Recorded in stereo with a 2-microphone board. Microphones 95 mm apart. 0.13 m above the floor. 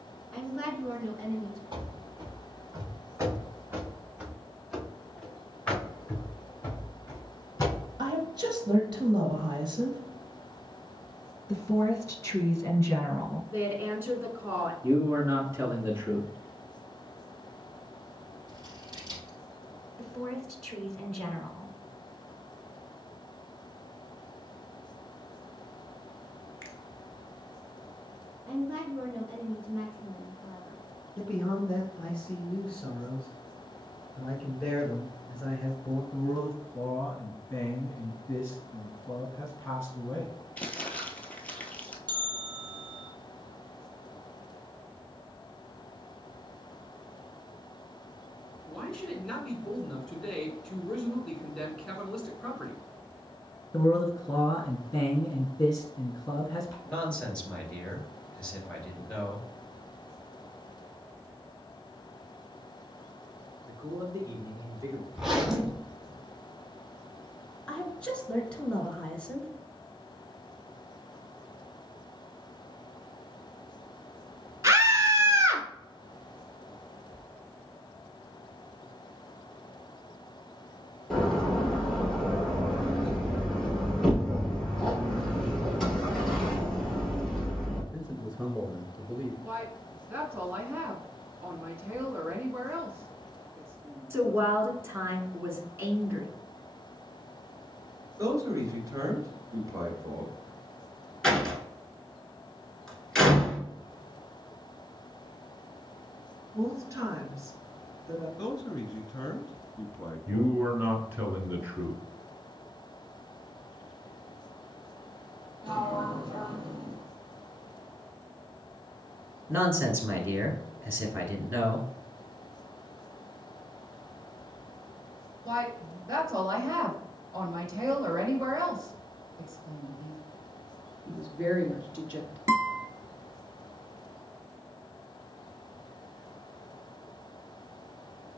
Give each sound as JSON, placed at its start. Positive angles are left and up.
{"t": 0.3, "sound": "a woman speaking", "side_deg": 10, "distance_m": 1.3}
{"t": 1.7, "sound": "running footsteps", "side_deg": -55, "distance_m": 1.9}
{"t": 8.0, "sound": "a woman speaking", "side_deg": -50, "distance_m": 1.9}
{"t": 11.5, "sound": "a woman speaking", "side_deg": 30, "distance_m": 1.6}
{"t": 13.5, "sound": "a woman speaking", "side_deg": -25, "distance_m": 1.4}
{"t": 14.8, "sound": "a man speaking", "side_deg": -25, "distance_m": 1.1}
{"t": 18.5, "sound": "scissors", "side_deg": -40, "distance_m": 2.0}
{"t": 20.0, "sound": "a woman speaking", "side_deg": 5, "distance_m": 1.1}
{"t": 26.6, "sound": "a finger snap", "side_deg": 25, "distance_m": 1.3}
{"t": 28.5, "sound": "a woman speaking", "side_deg": -20, "distance_m": 1.7}
{"t": 31.2, "sound": "a man speaking", "side_deg": 10, "distance_m": 1.3}
{"t": 36.1, "sound": "a man speaking", "side_deg": 25, "distance_m": 1.4}
{"t": 40.6, "sound": "crumpling", "side_deg": 15, "distance_m": 0.7}
{"t": 42.1, "sound": "a bell", "side_deg": -55, "distance_m": 0.7}
{"t": 48.7, "sound": "a man speaking", "side_deg": 5, "distance_m": 1.3}
{"t": 53.7, "sound": "a man speaking", "side_deg": 35, "distance_m": 1.3}
{"t": 56.9, "sound": "a man speaking", "side_deg": 10, "distance_m": 2.0}
{"t": 63.7, "sound": "a man speaking", "side_deg": -35, "distance_m": 1.3}
{"t": 65.1, "sound": "a zipper", "side_deg": -5, "distance_m": 1.2}
{"t": 67.7, "sound": "a woman speaking", "side_deg": 10, "distance_m": 1.6}
{"t": 74.6, "sound": "a scream", "side_deg": -30, "distance_m": 1.3}
{"t": 81.1, "sound": "a door slam", "side_deg": 5, "distance_m": 2.0}
{"t": 87.9, "sound": "a man speaking", "side_deg": -10, "distance_m": 1.1}
{"t": 89.4, "sound": "a woman speaking", "side_deg": -20, "distance_m": 1.1}
{"t": 94.1, "sound": "a woman speaking", "side_deg": -25, "distance_m": 1.2}
{"t": 98.2, "sound": "a man speaking", "side_deg": -35, "distance_m": 1.7}
{"t": 101.2, "sound": "a door slam", "side_deg": 5, "distance_m": 1.4}
{"t": 106.5, "sound": "a woman speaking", "side_deg": -35, "distance_m": 1.8}
{"t": 108.4, "sound": "a man speaking", "side_deg": 35, "distance_m": 1.2}
{"t": 110.3, "sound": "a man speaking", "side_deg": -20, "distance_m": 1.2}
{"t": 115.6, "sound": "a sliding door", "side_deg": -55, "distance_m": 2.5}
{"t": 119.5, "sound": "a man speaking", "side_deg": -25, "distance_m": 1.4}
{"t": 125.5, "sound": "a woman speaking", "side_deg": -40, "distance_m": 2.0}
{"t": 131.1, "sound": "a woman speaking", "side_deg": -20, "distance_m": 1.9}
{"t": 132.5, "sound": "a guitar", "side_deg": -35, "distance_m": 0.5}